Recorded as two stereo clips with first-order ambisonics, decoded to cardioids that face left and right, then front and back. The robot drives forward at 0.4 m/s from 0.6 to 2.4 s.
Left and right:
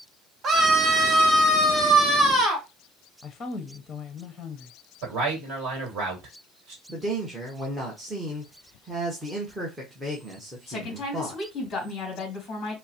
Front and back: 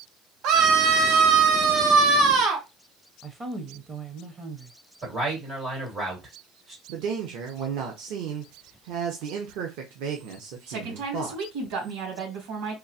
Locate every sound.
0.4 s a scream: 150° right, 1.1 m; by 2.7 s 165° right, 1.7 m
3.2 s a woman speaking: 130° left, 0.6 m
5.0 s a man speaking: 120° right, 2 m
6.9 s a man speaking: 175° right, 0.9 m
10.7 s a woman speaking: 160° left, 2.5 m